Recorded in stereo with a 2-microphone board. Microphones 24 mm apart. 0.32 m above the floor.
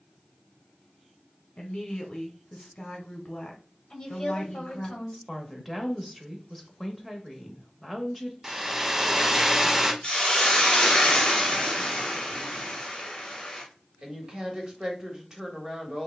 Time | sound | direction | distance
1.6 | a woman speaking | 35° left (ahead or behind) | 1.1 m
3.9 | a woman speaking | 25° left (ahead or behind) | 1.6 m
5.3 | a woman speaking | 5° right (ahead or behind) | 0.9 m
8.4 | a hair dryer | 15° right (ahead or behind) | 0.5 m
10.0 | a hiss | 35° left (ahead or behind) | 1.5 m
14.0 | a woman speaking | 30° right (ahead or behind) | 1.2 m